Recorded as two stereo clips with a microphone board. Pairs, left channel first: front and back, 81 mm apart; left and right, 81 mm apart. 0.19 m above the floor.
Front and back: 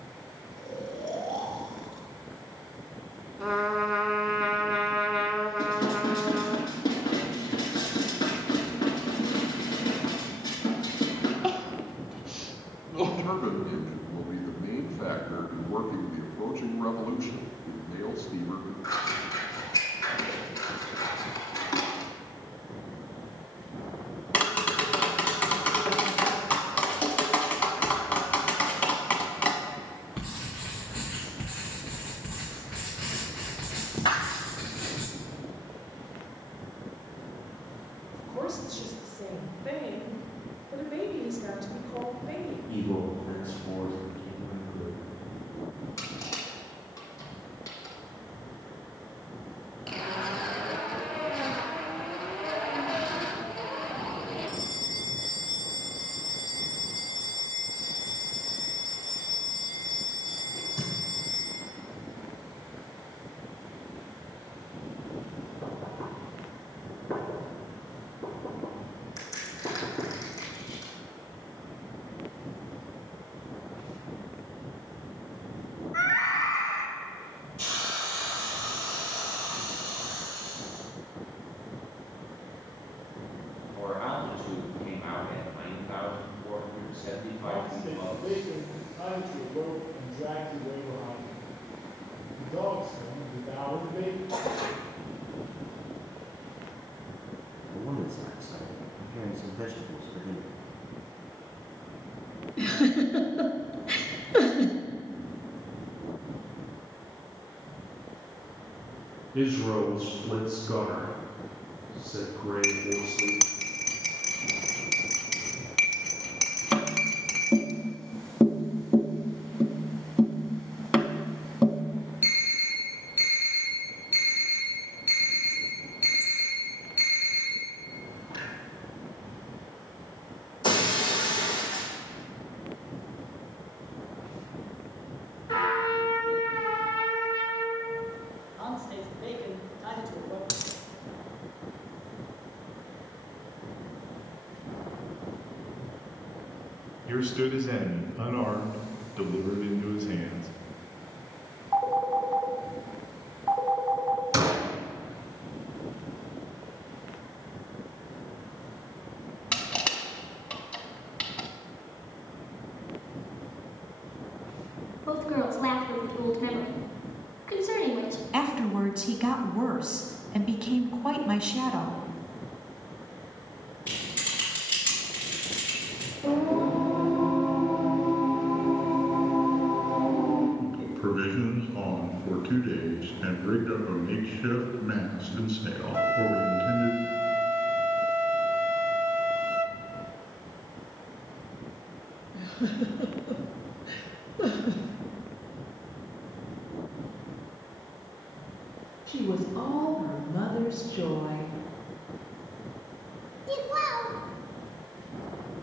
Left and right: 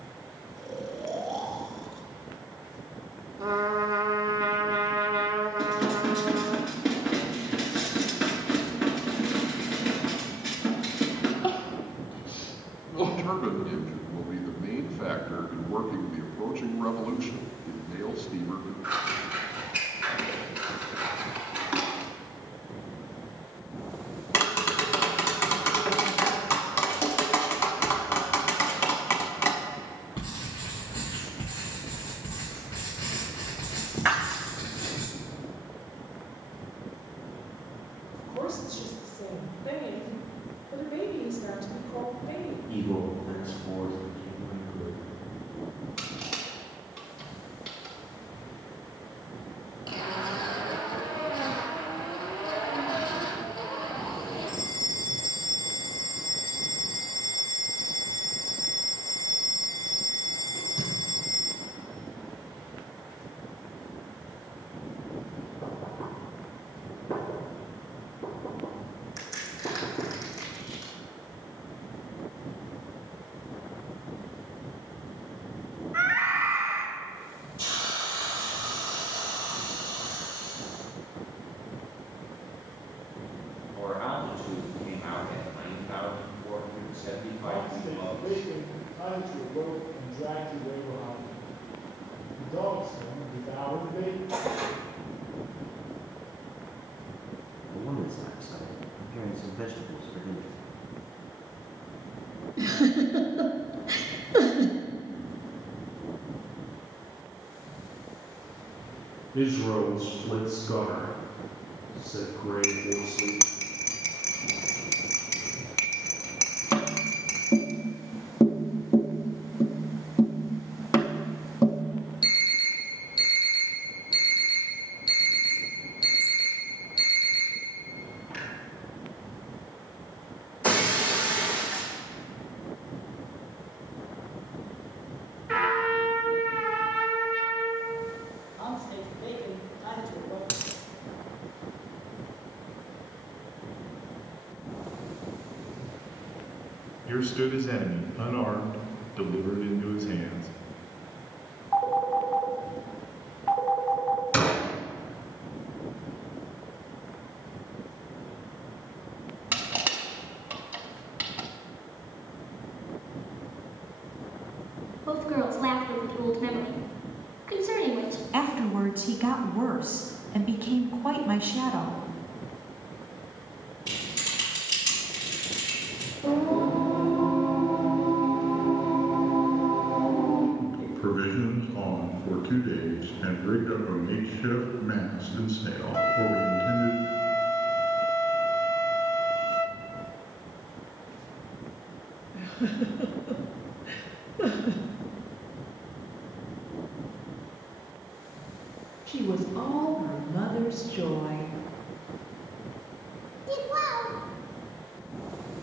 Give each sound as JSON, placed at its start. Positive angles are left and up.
{"t": 0.6, "sound": "snoring", "azimuth_deg": 5, "distance_m": 1.7}
{"t": 3.4, "sound": "a trumpet", "azimuth_deg": -95, "distance_m": 0.8}
{"t": 5.6, "sound": "dishes clattering", "azimuth_deg": 0, "distance_m": 1.7}
{"t": 11.4, "sound": "crying", "azimuth_deg": 95, "distance_m": 1.2}
{"t": 13.1, "sound": "a man speaking", "azimuth_deg": 5, "distance_m": 1.2}
{"t": 18.8, "sound": "scissors", "azimuth_deg": -20, "distance_m": 1.4}
{"t": 24.3, "sound": "tapping", "azimuth_deg": 55, "distance_m": 1.0}
{"t": 30.2, "sound": "writing", "azimuth_deg": 85, "distance_m": 2.5}
{"t": 34.0, "sound": "breaking glass", "azimuth_deg": -5, "distance_m": 2.5}
{"t": 38.1, "sound": "a woman speaking", "azimuth_deg": 95, "distance_m": 2.5}
{"t": 42.7, "sound": "a man speaking", "azimuth_deg": 40, "distance_m": 1.8}
{"t": 46.0, "sound": "crushing", "azimuth_deg": 10, "distance_m": 2.0}
{"t": 49.9, "sound": "a zipper", "azimuth_deg": 85, "distance_m": 1.8}
{"t": 54.5, "sound": "a bell", "azimuth_deg": 35, "distance_m": 1.4}
{"t": 60.5, "sound": "a crack", "azimuth_deg": 105, "distance_m": 4.0}
{"t": 65.6, "sound": "knocking", "azimuth_deg": 70, "distance_m": 3.0}
{"t": 69.2, "sound": "a crack", "azimuth_deg": 45, "distance_m": 3.0}
{"t": 75.9, "sound": "a scream", "azimuth_deg": -30, "distance_m": 1.8}
{"t": 77.6, "sound": "a hiss", "azimuth_deg": 75, "distance_m": 4.0}
{"t": 83.8, "sound": "a man speaking", "azimuth_deg": 55, "distance_m": 1.7}
{"t": 87.4, "sound": "a man speaking", "azimuth_deg": 95, "distance_m": 2.5}
{"t": 94.3, "sound": "tearing paper", "azimuth_deg": -15, "distance_m": 1.8}
{"t": 97.7, "sound": "a man speaking", "azimuth_deg": 150, "distance_m": 1.2}
{"t": 102.6, "sound": "a giggle", "azimuth_deg": -80, "distance_m": 1.0}
{"t": 109.3, "sound": "a man speaking", "azimuth_deg": 115, "distance_m": 2.5}
{"t": 112.6, "sound": "cutlery clinking", "azimuth_deg": 85, "distance_m": 0.8}
{"t": 116.7, "sound": "tapping", "azimuth_deg": 80, "distance_m": 0.8}
{"t": 122.2, "sound": "an alarm", "azimuth_deg": 110, "distance_m": 4.0}
{"t": 128.3, "sound": "a clunk", "azimuth_deg": 10, "distance_m": 2.5}
{"t": 130.6, "sound": "breaking glass", "azimuth_deg": 15, "distance_m": 1.4}
{"t": 135.5, "sound": "a trumpet", "azimuth_deg": -5, "distance_m": 3.0}
{"t": 138.6, "sound": "a man speaking", "azimuth_deg": 100, "distance_m": 2.5}
{"t": 140.5, "sound": "a dropped coin", "azimuth_deg": 25, "distance_m": 0.6}
{"t": 147.1, "sound": "a man speaking", "azimuth_deg": 125, "distance_m": 1.2}
{"t": 151.7, "sound": "a phone ringing", "azimuth_deg": 155, "distance_m": 0.8}
{"t": 154.3, "sound": "a gunshot", "azimuth_deg": 150, "distance_m": 0.8}
{"t": 159.5, "sound": "crushing", "azimuth_deg": -60, "distance_m": 0.7}
{"t": 165.1, "sound": "a woman speaking", "azimuth_deg": -45, "distance_m": 1.6}
{"t": 168.3, "sound": "a woman speaking", "azimuth_deg": -120, "distance_m": 1.0}
{"t": 173.9, "sound": "typing on a keyboard", "azimuth_deg": 65, "distance_m": 3.5}
{"t": 176.2, "sound": "singing", "azimuth_deg": 85, "distance_m": 3.5}
{"t": 180.6, "sound": "a man speaking", "azimuth_deg": 105, "distance_m": 2.0}
{"t": 185.9, "sound": "a flute", "azimuth_deg": 130, "distance_m": 0.5}
{"t": 192.3, "sound": "a giggle", "azimuth_deg": 25, "distance_m": 1.1}
{"t": 199.1, "sound": "a woman speaking", "azimuth_deg": 40, "distance_m": 2.5}
{"t": 203.5, "sound": "a child speaking", "azimuth_deg": -100, "distance_m": 0.9}